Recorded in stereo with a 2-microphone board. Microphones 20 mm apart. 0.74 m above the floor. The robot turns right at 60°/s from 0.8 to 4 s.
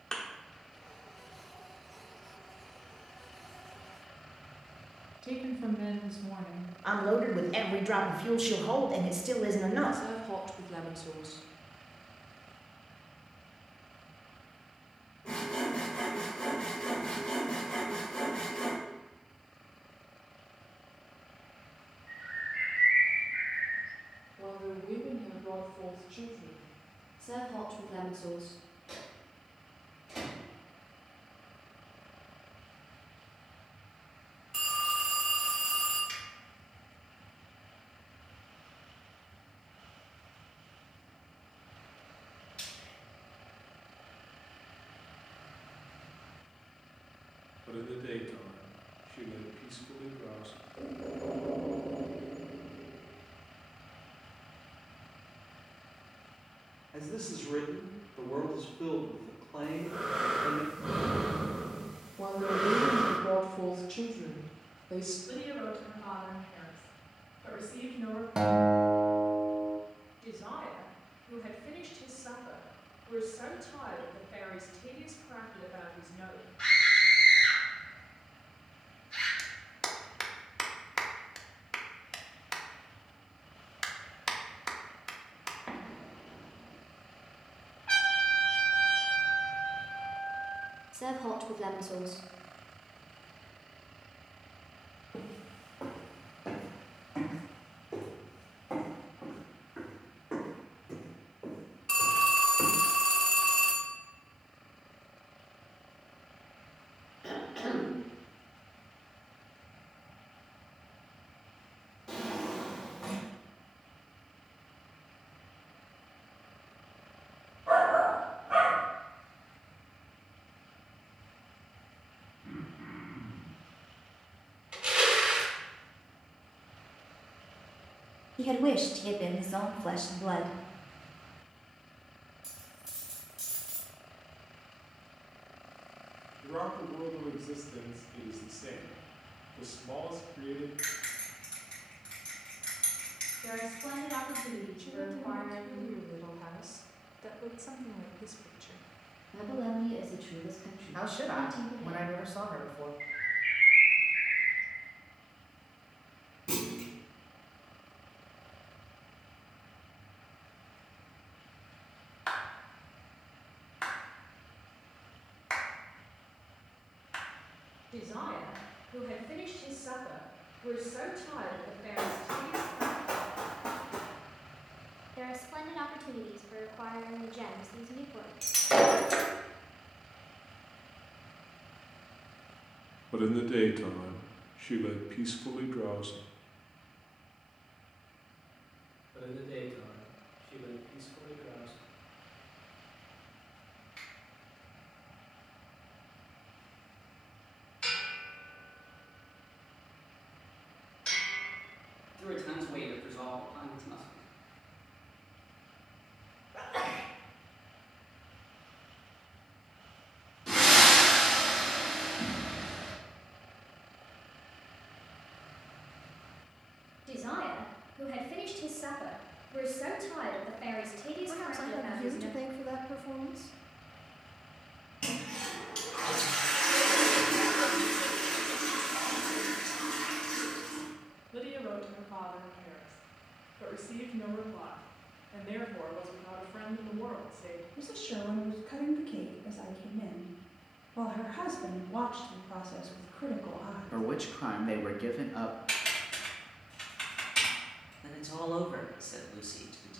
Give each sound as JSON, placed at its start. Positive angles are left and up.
{"t": 0.1, "sound": "a thud", "side_deg": 35, "distance_m": 0.9}
{"t": 5.2, "sound": "a woman speaking", "side_deg": -25, "distance_m": 0.7}
{"t": 6.8, "sound": "a man speaking", "side_deg": -15, "distance_m": 0.6}
{"t": 9.9, "sound": "a woman speaking", "side_deg": 5, "distance_m": 0.6}
{"t": 15.2, "sound": "sawing", "side_deg": 70, "distance_m": 1.0}
{"t": 22.1, "sound": "a bird", "side_deg": -30, "distance_m": 1.7}
{"t": 24.4, "sound": "a woman speaking", "side_deg": -30, "distance_m": 1.3}
{"t": 27.2, "sound": "a woman speaking", "side_deg": 50, "distance_m": 0.8}
{"t": 28.9, "sound": "a microwave", "side_deg": -5, "distance_m": 2.0}
{"t": 34.5, "sound": "a phone ringing", "side_deg": 0, "distance_m": 2.0}
{"t": 36.1, "sound": "a finger snap", "side_deg": 60, "distance_m": 1.8}
{"t": 42.6, "sound": "frying", "side_deg": 55, "distance_m": 1.7}
{"t": 47.7, "sound": "a man speaking", "side_deg": 5, "distance_m": 1.1}
{"t": 50.8, "sound": "knocking", "side_deg": -15, "distance_m": 2.5}
{"t": 56.9, "sound": "a man speaking", "side_deg": 55, "distance_m": 1.3}
{"t": 59.6, "sound": "breathing", "side_deg": -25, "distance_m": 0.8}
{"t": 62.2, "sound": "a woman speaking", "side_deg": 35, "distance_m": 1.2}
{"t": 65.3, "sound": "a woman speaking", "side_deg": 70, "distance_m": 2.5}
{"t": 68.4, "sound": "a guitar", "side_deg": -30, "distance_m": 0.5}
{"t": 70.2, "sound": "a man speaking", "side_deg": 20, "distance_m": 1.4}
{"t": 76.6, "sound": "a scream", "side_deg": 40, "distance_m": 1.9}
{"t": 79.4, "sound": "a clap", "side_deg": 20, "distance_m": 0.5}
{"t": 85.7, "sound": "an explosion", "side_deg": -10, "distance_m": 0.9}
{"t": 87.9, "sound": "a trumpet", "side_deg": 60, "distance_m": 1.2}
{"t": 90.9, "sound": "a woman speaking", "side_deg": -40, "distance_m": 0.5}
{"t": 95.1, "sound": "footsteps", "side_deg": 25, "distance_m": 1.3}
{"t": 101.9, "sound": "a phone ringing", "side_deg": 35, "distance_m": 0.9}
{"t": 107.2, "sound": "a cough", "side_deg": 10, "distance_m": 1.1}
{"t": 112.1, "sound": "a drawer", "side_deg": 10, "distance_m": 1.3}
{"t": 117.7, "sound": "a shout", "side_deg": -45, "distance_m": 0.8}
{"t": 122.4, "sound": "throat clearing", "side_deg": 45, "distance_m": 1.1}
{"t": 124.7, "sound": "crushing", "side_deg": -55, "distance_m": 0.8}
{"t": 128.4, "sound": "a woman speaking", "side_deg": 50, "distance_m": 0.8}
{"t": 132.4, "sound": "a dropped coin", "side_deg": -20, "distance_m": 2.5}
{"t": 136.4, "sound": "a man speaking", "side_deg": -15, "distance_m": 1.1}
{"t": 140.8, "sound": "a bell", "side_deg": 70, "distance_m": 1.6}
{"t": 143.4, "sound": "a woman speaking", "side_deg": 35, "distance_m": 1.9}
{"t": 144.8, "sound": "a woman speaking", "side_deg": -25, "distance_m": 0.7}
{"t": 149.3, "sound": "a woman speaking", "side_deg": -15, "distance_m": 0.6}
{"t": 150.9, "sound": "a man speaking", "side_deg": -30, "distance_m": 0.9}
{"t": 153.0, "sound": "a bird", "side_deg": 25, "distance_m": 0.7}
{"t": 156.5, "sound": "a clunk", "side_deg": 20, "distance_m": 0.9}
{"t": 162.3, "sound": "a clap", "side_deg": 35, "distance_m": 1.0}
{"t": 167.9, "sound": "a man speaking", "side_deg": -30, "distance_m": 0.8}
{"t": 172.0, "sound": "running footsteps", "side_deg": 70, "distance_m": 2.5}
{"t": 175.2, "sound": "a woman speaking", "side_deg": -35, "distance_m": 0.5}
{"t": 178.4, "sound": "breaking glass", "side_deg": 10, "distance_m": 0.9}
{"t": 183.1, "sound": "a man speaking", "side_deg": 25, "distance_m": 0.6}
{"t": 189.1, "sound": "a man speaking", "side_deg": 15, "distance_m": 2.0}
{"t": 194.0, "sound": "a finger snap", "side_deg": 55, "distance_m": 2.0}
{"t": 197.8, "sound": "a bell", "side_deg": 55, "distance_m": 1.6}
{"t": 202.1, "sound": "a man speaking", "side_deg": 50, "distance_m": 1.8}
{"t": 206.5, "sound": "a sneeze", "side_deg": 5, "distance_m": 1.5}
{"t": 210.5, "sound": "breathing", "side_deg": 15, "distance_m": 1.7}
{"t": 217.1, "sound": "a man speaking", "side_deg": 5, "distance_m": 1.4}
{"t": 221.3, "sound": "a woman speaking", "side_deg": 10, "distance_m": 0.6}
{"t": 225.0, "sound": "a toilet flushing", "side_deg": 50, "distance_m": 1.0}
{"t": 231.3, "sound": "a woman speaking", "side_deg": 10, "distance_m": 1.1}
{"t": 237.8, "sound": "a woman speaking", "side_deg": 50, "distance_m": 1.2}
{"t": 243.9, "sound": "a man speaking", "side_deg": 5, "distance_m": 0.5}
{"t": 245.7, "sound": "typing on a keyboard", "side_deg": 35, "distance_m": 1.6}
{"t": 248.0, "sound": "a man speaking", "side_deg": 60, "distance_m": 1.0}